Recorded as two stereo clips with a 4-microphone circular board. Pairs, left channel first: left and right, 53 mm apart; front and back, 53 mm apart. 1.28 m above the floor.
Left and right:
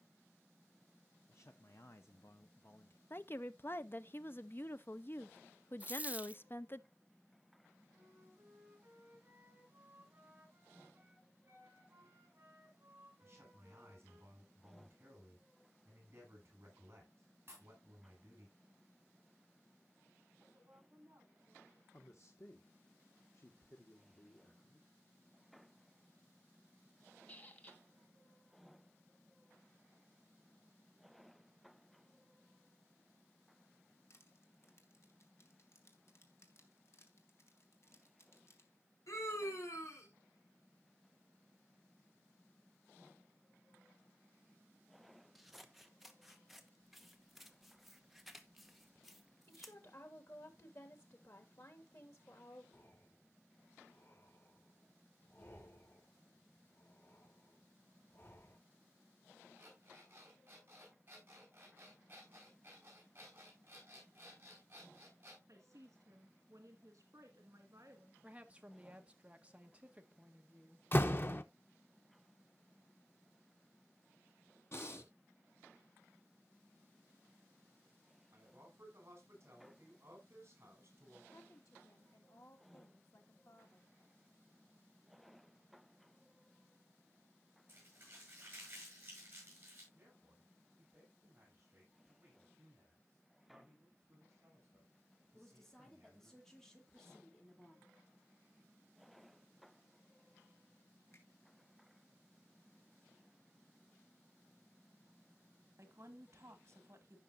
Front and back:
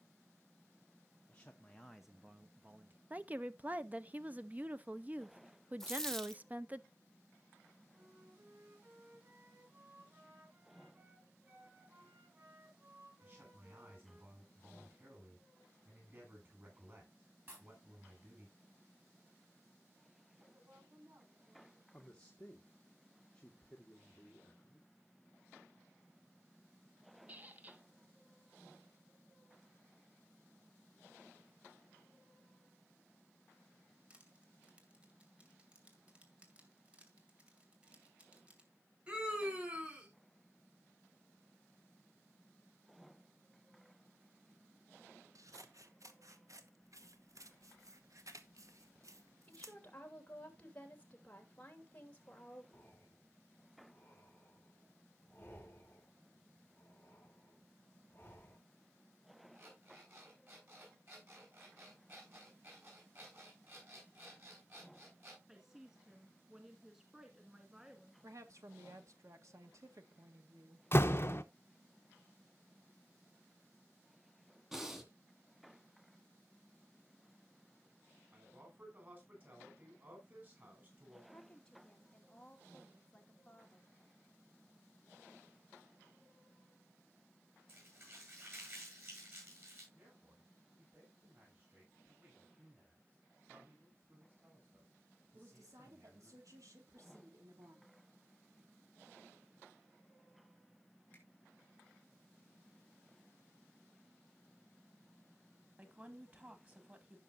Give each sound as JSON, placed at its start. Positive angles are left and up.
{"t": 1.3, "sound": "a man speaking", "azimuth_deg": 60, "distance_m": 0.9}
{"t": 3.1, "sound": "a woman speaking", "azimuth_deg": 125, "distance_m": 0.6}
{"t": 5.8, "sound": "a dropped coin", "azimuth_deg": -75, "distance_m": 0.6}
{"t": 7.9, "sound": "a flute", "azimuth_deg": -130, "distance_m": 7.5}
{"t": 13.2, "sound": "a man speaking", "azimuth_deg": -135, "distance_m": 8.5}
{"t": 17.5, "sound": "a pop", "azimuth_deg": -135, "distance_m": 7.5}
{"t": 20.3, "sound": "a woman speaking", "azimuth_deg": -140, "distance_m": 9.0}
{"t": 21.9, "sound": "a man speaking", "azimuth_deg": 65, "distance_m": 1.4}
{"t": 27.3, "sound": "a squeak", "azimuth_deg": 135, "distance_m": 1.5}
{"t": 34.1, "sound": "crushing", "azimuth_deg": 115, "distance_m": 2.0}
{"t": 39.1, "sound": "a scream", "azimuth_deg": 110, "distance_m": 3.0}
{"t": 45.4, "sound": "scissors", "azimuth_deg": 180, "distance_m": 1.0}
{"t": 49.5, "sound": "a woman speaking", "azimuth_deg": 60, "distance_m": 3.0}
{"t": 52.7, "sound": "breathing", "azimuth_deg": 55, "distance_m": 4.0}
{"t": 59.5, "sound": "an alarm clock", "azimuth_deg": -140, "distance_m": 8.0}
{"t": 65.5, "sound": "a woman speaking", "azimuth_deg": -110, "distance_m": 1.8}
{"t": 68.2, "sound": "a woman speaking", "azimuth_deg": -160, "distance_m": 1.2}
{"t": 70.9, "sound": "a door slam", "azimuth_deg": 45, "distance_m": 0.7}
{"t": 74.7, "sound": "breathing", "azimuth_deg": 95, "distance_m": 1.8}
{"t": 78.3, "sound": "a man speaking", "azimuth_deg": -130, "distance_m": 6.0}
{"t": 81.3, "sound": "a woman speaking", "azimuth_deg": 70, "distance_m": 1.9}
{"t": 87.7, "sound": "crumpling", "azimuth_deg": -140, "distance_m": 8.5}
{"t": 89.9, "sound": "a man speaking", "azimuth_deg": -125, "distance_m": 8.0}
{"t": 95.3, "sound": "a woman speaking", "azimuth_deg": 170, "distance_m": 2.5}
{"t": 101.1, "sound": "a finger snap", "azimuth_deg": 60, "distance_m": 4.5}
{"t": 105.8, "sound": "a woman speaking", "azimuth_deg": -125, "distance_m": 2.5}